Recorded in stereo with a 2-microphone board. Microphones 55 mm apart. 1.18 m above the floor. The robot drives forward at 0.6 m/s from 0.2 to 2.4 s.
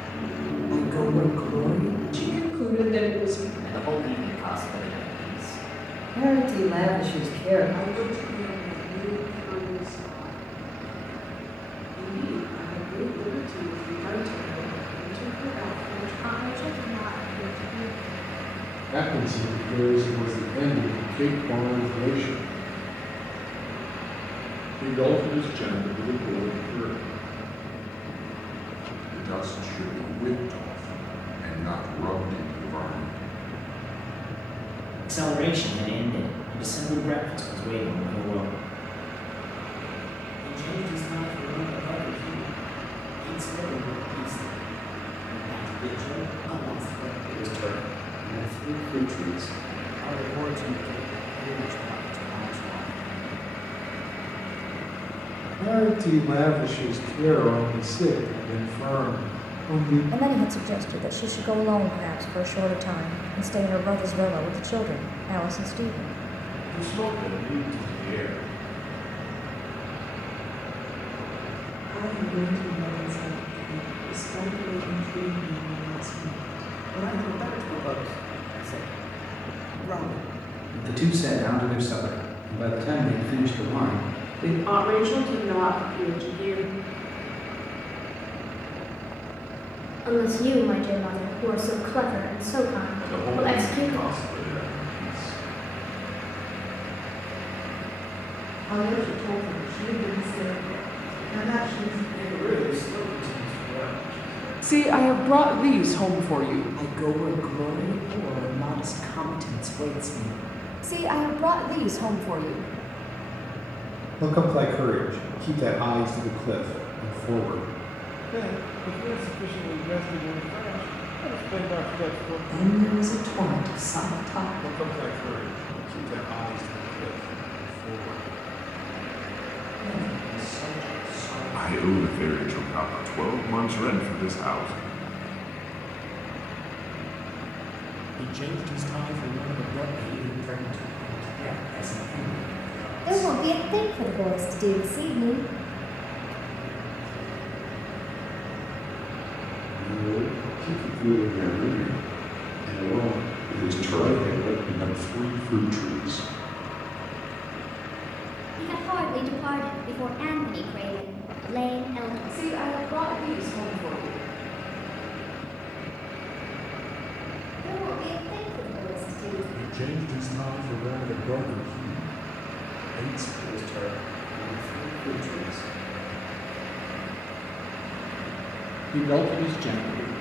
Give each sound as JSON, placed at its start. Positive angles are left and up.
{"t": 0.7, "sound": "a woman speaking", "side_deg": 70, "distance_m": 1.7}
{"t": 2.1, "sound": "a woman speaking", "side_deg": 5, "distance_m": 1.7}
{"t": 3.6, "sound": "a man speaking", "side_deg": 60, "distance_m": 1.3}
{"t": 6.2, "sound": "a man speaking", "side_deg": -15, "distance_m": 1.8}
{"t": 7.7, "sound": "a woman speaking", "side_deg": 45, "distance_m": 3.5}
{"t": 12.0, "sound": "a woman speaking", "side_deg": -15, "distance_m": 2.0}
{"t": 16.2, "sound": "a woman speaking", "side_deg": -65, "distance_m": 1.1}
{"t": 18.9, "sound": "a man speaking", "side_deg": 35, "distance_m": 2.0}
{"t": 24.8, "sound": "a man speaking", "side_deg": -5, "distance_m": 2.5}
{"t": 29.1, "sound": "a man speaking", "side_deg": 80, "distance_m": 1.3}
{"t": 35.0, "sound": "a man speaking", "side_deg": 5, "distance_m": 2.5}
{"t": 40.4, "sound": "a man speaking", "side_deg": 70, "distance_m": 3.5}
{"t": 47.3, "sound": "a man speaking", "side_deg": 0, "distance_m": 2.5}
{"t": 50.0, "sound": "a man speaking", "side_deg": -80, "distance_m": 0.8}
{"t": 55.6, "sound": "a man speaking", "side_deg": 90, "distance_m": 1.2}
{"t": 60.1, "sound": "a woman speaking", "side_deg": -70, "distance_m": 0.5}
{"t": 66.7, "sound": "a man speaking", "side_deg": 55, "distance_m": 2.0}
{"t": 71.9, "sound": "a woman speaking", "side_deg": 55, "distance_m": 2.5}
{"t": 77.0, "sound": "a man speaking", "side_deg": 65, "distance_m": 1.0}
{"t": 80.8, "sound": "a man speaking", "side_deg": -5, "distance_m": 1.7}
{"t": 84.7, "sound": "a woman speaking", "side_deg": -5, "distance_m": 3.0}
{"t": 90.0, "sound": "a woman speaking", "side_deg": 40, "distance_m": 1.4}
{"t": 93.0, "sound": "a man speaking", "side_deg": 0, "distance_m": 2.5}
{"t": 98.7, "sound": "a woman speaking", "side_deg": 55, "distance_m": 2.0}
{"t": 102.1, "sound": "a man speaking", "side_deg": 35, "distance_m": 3.5}
{"t": 104.6, "sound": "a woman speaking", "side_deg": 25, "distance_m": 0.7}
{"t": 106.8, "sound": "a woman speaking", "side_deg": 10, "distance_m": 1.4}
{"t": 110.8, "sound": "a woman speaking", "side_deg": -70, "distance_m": 0.7}
{"t": 114.2, "sound": "a man speaking", "side_deg": -60, "distance_m": 1.1}
{"t": 118.3, "sound": "a man speaking", "side_deg": 35, "distance_m": 0.6}
{"t": 122.5, "sound": "a woman speaking", "side_deg": 85, "distance_m": 2.0}
{"t": 124.6, "sound": "a man speaking", "side_deg": 0, "distance_m": 1.4}
{"t": 129.8, "sound": "a woman speaking", "side_deg": 0, "distance_m": 3.0}
{"t": 131.5, "sound": "a man speaking", "side_deg": 40, "distance_m": 1.1}
{"t": 138.2, "sound": "a man speaking", "side_deg": -5, "distance_m": 0.8}
{"t": 140.0, "sound": "a man speaking", "side_deg": 25, "distance_m": 2.0}
{"t": 143.1, "sound": "a woman speaking", "side_deg": -75, "distance_m": 1.1}
{"t": 149.7, "sound": "a man speaking", "side_deg": 70, "distance_m": 3.5}
{"t": 153.5, "sound": "a man speaking", "side_deg": -15, "distance_m": 1.2}
{"t": 158.6, "sound": "a woman speaking", "side_deg": -5, "distance_m": 1.3}
{"t": 162.3, "sound": "a woman speaking", "side_deg": 20, "distance_m": 2.0}
{"t": 167.6, "sound": "a woman speaking", "side_deg": 45, "distance_m": 2.5}
{"t": 169.6, "sound": "a man speaking", "side_deg": -65, "distance_m": 0.6}
{"t": 173.4, "sound": "a man speaking", "side_deg": 60, "distance_m": 2.0}
{"t": 178.9, "sound": "a man speaking", "side_deg": 70, "distance_m": 0.7}